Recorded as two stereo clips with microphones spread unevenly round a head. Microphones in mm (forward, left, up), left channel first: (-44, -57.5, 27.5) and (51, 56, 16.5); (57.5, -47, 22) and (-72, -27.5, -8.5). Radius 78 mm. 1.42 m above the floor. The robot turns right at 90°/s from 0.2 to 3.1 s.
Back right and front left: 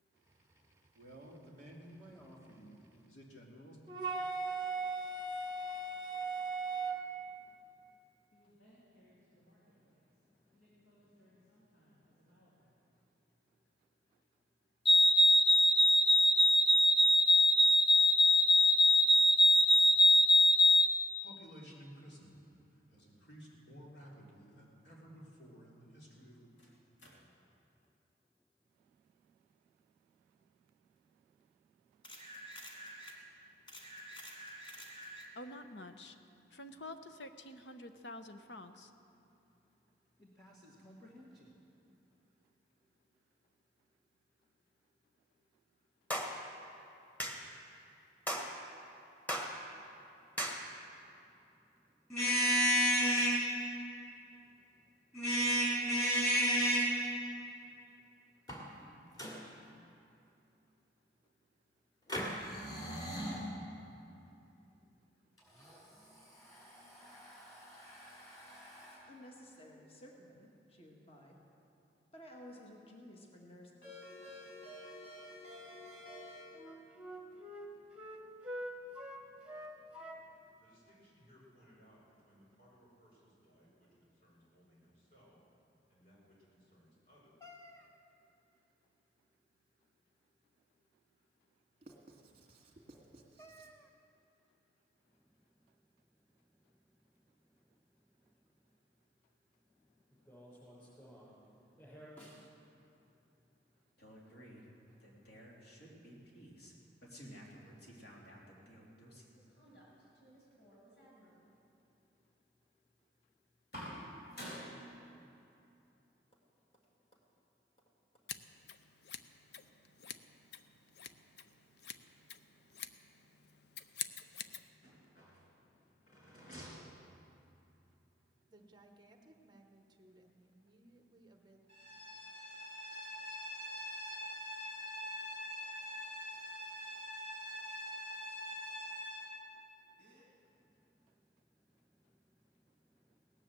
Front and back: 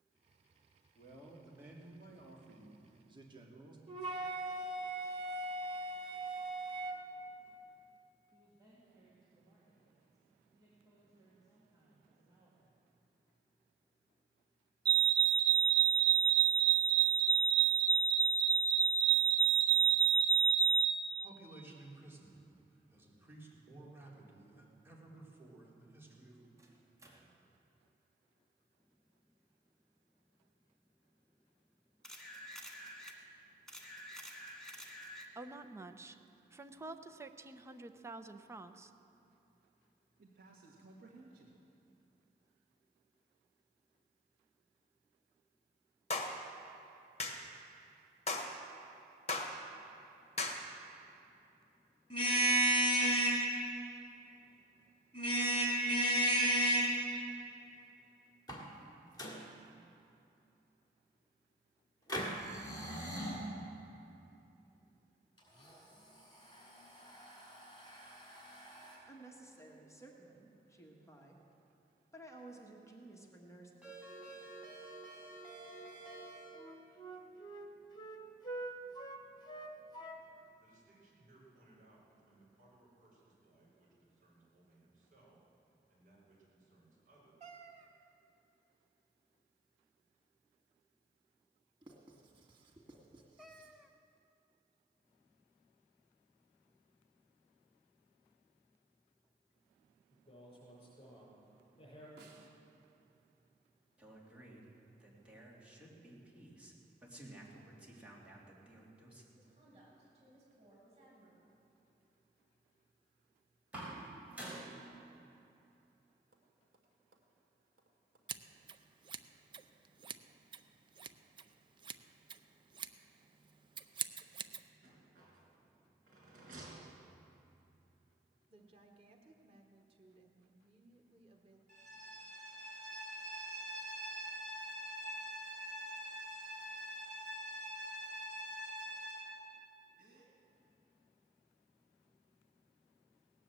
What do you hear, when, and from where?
0.9 s a man speaking: 35° left, 2.5 m; by 3.8 s 135° right, 2.5 m
3.9 s a flute: 110° left, 1.5 m
8.3 s a man speaking: 125° right, 3 m
14.8 s a fire alarm: 175° right, 0.9 m
21.2 s a man speaking: 115° right, 3.5 m
26.6 s a microwave: 120° right, 2.5 m
32.0 s a camera shutter: 80° right, 2 m
35.4 s a woman speaking: 115° right, 0.9 m
40.2 s a man speaking: 160° left, 2.0 m
46.1 s a clap: 50° right, 1.5 m
52.1 s a car horn: 55° right, 5.5 m
58.5 s a door slam: 65° right, 2 m
62.4 s snoring: 70° right, 4 m
65.4 s a blender: 60° right, 6 m
69.1 s a woman speaking: 75° right, 1.6 m
73.8 s a ringtone: 105° right, 7.5 m
76.5 s a flute: 35° right, 1.2 m
80.6 s a man speaking: 160° right, 5.5 m
87.4 s a cat meowing: 175° right, 1.1 m
91.8 s writing: 105° left, 1.9 m
93.4 s a cat meowing: 75° right, 0.7 m
100.1 s a man speaking: 55° right, 6 m
102.2 s a snare drum: 150° left, 2 m
104.0 s a man speaking: 105° right, 3.5 m
109.3 s a woman speaking: 145° right, 7 m
113.7 s a door slam: 105° right, 5 m
116.3 s tapping: straight behind, 2.0 m
118.3 s scissors: 140° right, 0.6 m
124.8 s a rattle: 165° right, 4 m
128.5 s a woman speaking: 115° left, 1.1 m
131.7 s a violin: 155° right, 7.5 m
140.0 s a gasp: 175° left, 3 m